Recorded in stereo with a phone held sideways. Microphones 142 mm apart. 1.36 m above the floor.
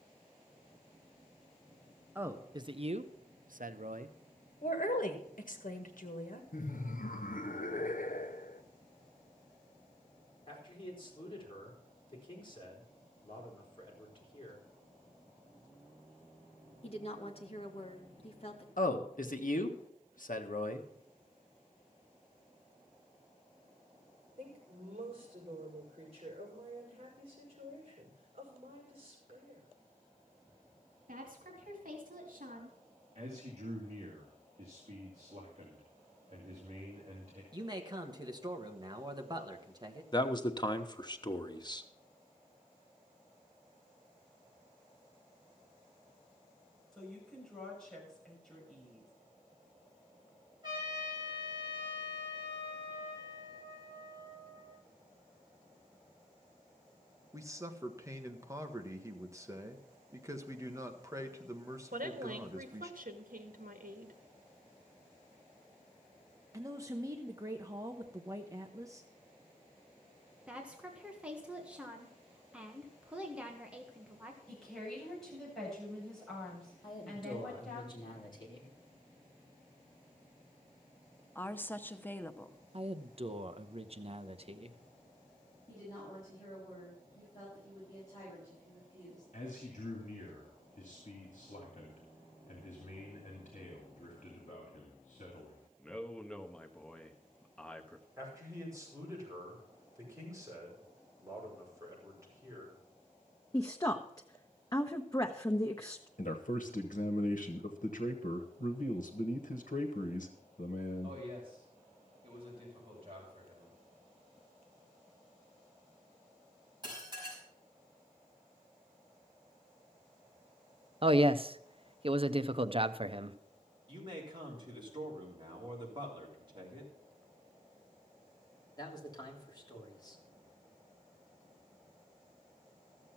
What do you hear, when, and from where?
2.1 s a man speaking: 15° right (ahead or behind), 0.8 m; by 4.2 s 65° right (ahead or behind), 0.9 m
4.6 s a woman speaking: 70° left (ahead or behind), 1.8 m
6.5 s laughter: 70° left (ahead or behind), 0.8 m
10.5 s a man speaking: 35° left (ahead or behind), 4 m
16.8 s a woman speaking: 45° left (ahead or behind), 1.9 m
18.8 s a man speaking: 70° left (ahead or behind), 1.3 m
24.4 s a woman speaking: 45° right (ahead or behind), 5.5 m
31.1 s a woman speaking: 75° right (ahead or behind), 2.5 m
33.1 s a man speaking: 50° right (ahead or behind), 2.5 m
37.5 s a man speaking: 30° right (ahead or behind), 1.6 m
40.1 s a man speaking: 30° left (ahead or behind), 1.0 m
46.9 s a woman speaking: 5° left (ahead or behind), 6.5 m
50.6 s a trumpet: 30° right (ahead or behind), 4.5 m
57.3 s a man speaking: 20° right (ahead or behind), 1.4 m
61.9 s a woman speaking: 80° right, 1.5 m
66.5 s a man speaking: 20° right (ahead or behind), 0.9 m
70.5 s a woman speaking: 10° right (ahead or behind), 1.4 m
74.5 s a woman speaking: 5° left (ahead or behind), 8 m
76.8 s a woman speaking: 35° left (ahead or behind), 4 m
81.3 s a woman speaking: 15° left (ahead or behind), 0.9 m
82.7 s a woman speaking: 45° right (ahead or behind), 0.8 m
85.7 s a woman speaking: 25° left (ahead or behind), 7 m
89.3 s a man speaking: 60° left (ahead or behind), 2.5 m
95.8 s a man speaking: 5° left (ahead or behind), 1.3 m
98.2 s a man speaking: 20° right (ahead or behind), 5.5 m
103.5 s a woman speaking: 25° left (ahead or behind), 0.7 m
106.2 s a man speaking: 70° left (ahead or behind), 1.3 m
111.0 s a man speaking: 40° right (ahead or behind), 5.5 m
116.8 s dishes clattering: 30° right (ahead or behind), 5.5 m
121.0 s a man speaking: 40° right (ahead or behind), 0.6 m
123.9 s a man speaking: 35° right (ahead or behind), 3.5 m
128.8 s a man speaking: 30° left (ahead or behind), 3 m